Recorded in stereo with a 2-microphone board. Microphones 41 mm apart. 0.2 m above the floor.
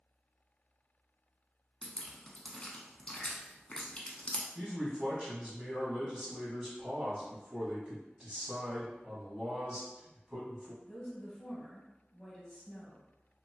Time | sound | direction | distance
1.8 | dripping | 20° left (ahead or behind) | 0.6 m
4.5 | a man speaking | 20° right (ahead or behind) | 1.2 m
10.8 | a woman speaking | 20° left (ahead or behind) | 1.3 m